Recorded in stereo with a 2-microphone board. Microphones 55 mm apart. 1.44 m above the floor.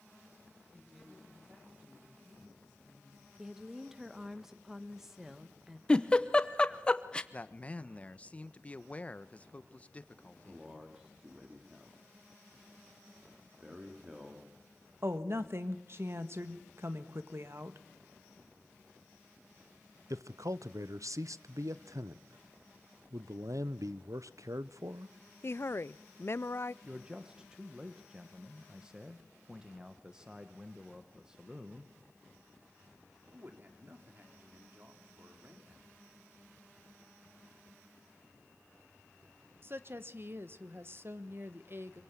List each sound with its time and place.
0.7 s a woman speaking: 20° right (ahead or behind), 8 m
3.4 s a woman speaking: 5° right (ahead or behind), 1.3 m
5.9 s a giggle: 15° left (ahead or behind), 0.9 m
7.3 s a man speaking: 25° left (ahead or behind), 0.9 m
10.5 s a man speaking: 15° right (ahead or behind), 2.5 m
15.0 s a woman speaking: 50° right (ahead or behind), 1.6 m
20.1 s a man speaking: 75° right (ahead or behind), 0.6 m
25.4 s a woman speaking: 50° left (ahead or behind), 0.5 m
26.8 s a man speaking: 15° right (ahead or behind), 1.2 m
33.3 s a man speaking: 40° right (ahead or behind), 3 m
39.6 s a woman speaking: 45° right (ahead or behind), 1.1 m